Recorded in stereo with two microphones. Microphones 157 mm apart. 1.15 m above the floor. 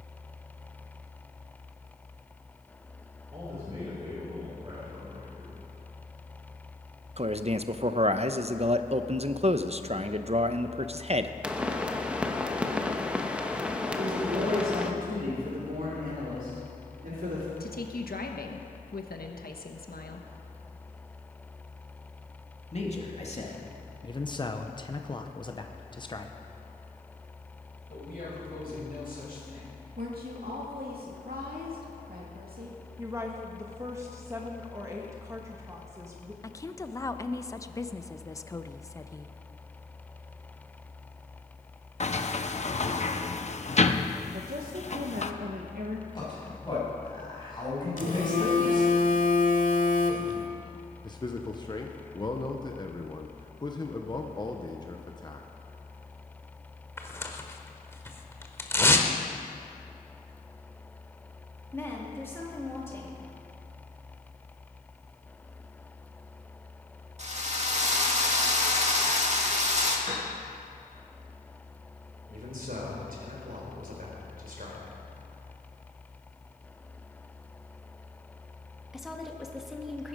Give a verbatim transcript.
Colors dance before her eyes as the gullet opens and closes, trying to draw in the perch's head. To take you driving, with an enticing smile. Major, I said. Even so, ten o'clock was about to strike. But we are proposing no such thing. Weren't you awfully surprised? Right, Percy? You rifled the first seven or eight cartridge boxes. I can't allow any such business as this, Cody, said he. But just the element of an errant... What? What? How can you fix this? His physical strength, well known to everyone, put him above all danger of attack. Man, there's something wanting. Even so, ten o'clock was about to strike. I saw that it was the simian creature.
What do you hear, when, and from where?
3.3 s a man speaking: 25° right (ahead or behind), 4 m
7.2 s a man speaking: 40° right (ahead or behind), 0.6 m
11.4 s a pop: 10° right (ahead or behind), 0.9 m
14.0 s a man speaking: 65° right (ahead or behind), 3.5 m
17.6 s a woman speaking: 70° left (ahead or behind), 1.2 m
22.7 s a man speaking: 45° left (ahead or behind), 2 m
24.0 s a man speaking: 30° left (ahead or behind), 0.8 m
27.9 s a man speaking: 65° left (ahead or behind), 7 m
30.0 s a woman speaking: 75° right (ahead or behind), 2 m
33.0 s a woman speaking: 20° right (ahead or behind), 1.3 m
36.4 s a woman speaking: 20° left (ahead or behind), 0.6 m
42.0 s a sliding door: 45° left (ahead or behind), 0.7 m
44.3 s a woman speaking: 65° right (ahead or behind), 1.1 m
46.1 s a man speaking: 30° left (ahead or behind), 6.5 m
48.0 s a phone buzzing: 55° left (ahead or behind), 1.4 m
51.0 s a man speaking: 30° left (ahead or behind), 0.9 m
57.0 s tearing paper: 15° left (ahead or behind), 1.2 m
61.7 s a woman speaking: 15° left (ahead or behind), 2.5 m
67.2 s a drill: 45° right (ahead or behind), 1.9 m
70.1 s a piano: 50° right (ahead or behind), 3.5 m
72.3 s a man speaking: 65° right (ahead or behind), 4 m
78.9 s a woman speaking: centre (ahead or behind), 1.6 m